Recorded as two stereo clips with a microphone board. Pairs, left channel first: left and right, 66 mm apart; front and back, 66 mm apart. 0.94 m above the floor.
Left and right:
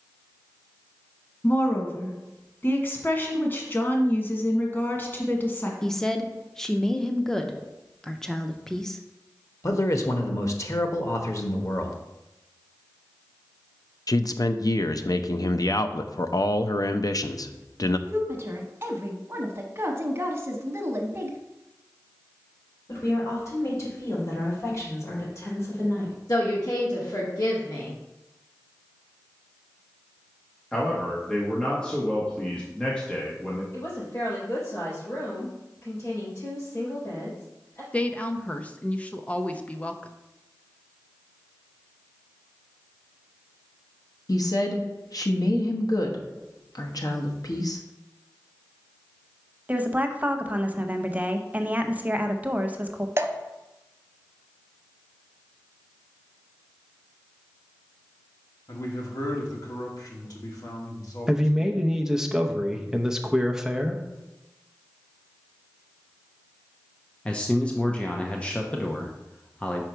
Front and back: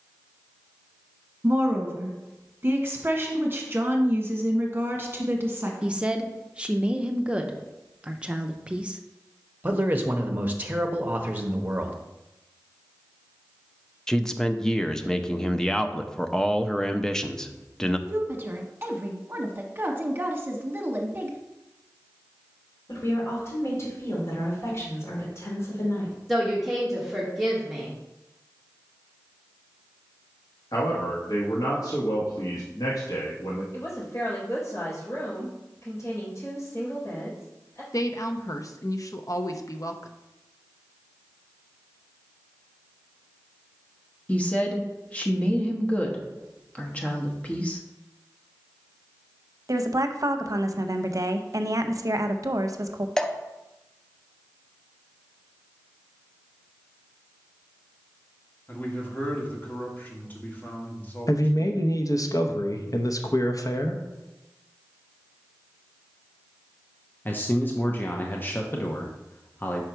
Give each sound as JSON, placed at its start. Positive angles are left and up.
{"t": 1.4, "sound": "a woman speaking", "azimuth_deg": 135, "distance_m": 1.3}
{"t": 5.8, "sound": "a woman speaking", "azimuth_deg": 155, "distance_m": 0.6}
{"t": 9.6, "sound": "a man speaking", "azimuth_deg": 120, "distance_m": 0.9}
{"t": 14.1, "sound": "a man speaking", "azimuth_deg": 80, "distance_m": 0.5}
{"t": 18.1, "sound": "a woman speaking", "azimuth_deg": -135, "distance_m": 0.9}
{"t": 22.9, "sound": "a woman speaking", "azimuth_deg": 45, "distance_m": 3.5}
{"t": 26.3, "sound": "a woman speaking", "azimuth_deg": 90, "distance_m": 1.2}
{"t": 30.7, "sound": "a man speaking", "azimuth_deg": 15, "distance_m": 1.5}
{"t": 33.7, "sound": "a woman speaking", "azimuth_deg": 40, "distance_m": 4.0}
{"t": 37.9, "sound": "a woman speaking", "azimuth_deg": 20, "distance_m": 0.6}
{"t": 44.3, "sound": "a woman speaking", "azimuth_deg": 70, "distance_m": 1.1}
{"t": 49.7, "sound": "a woman speaking", "azimuth_deg": -155, "distance_m": 0.7}
{"t": 53.2, "sound": "dripping", "azimuth_deg": -80, "distance_m": 0.7}
{"t": 58.7, "sound": "a man speaking", "azimuth_deg": 65, "distance_m": 1.8}
{"t": 61.3, "sound": "a man speaking", "azimuth_deg": -10, "distance_m": 0.7}
{"t": 67.2, "sound": "a man speaking", "azimuth_deg": 30, "distance_m": 0.7}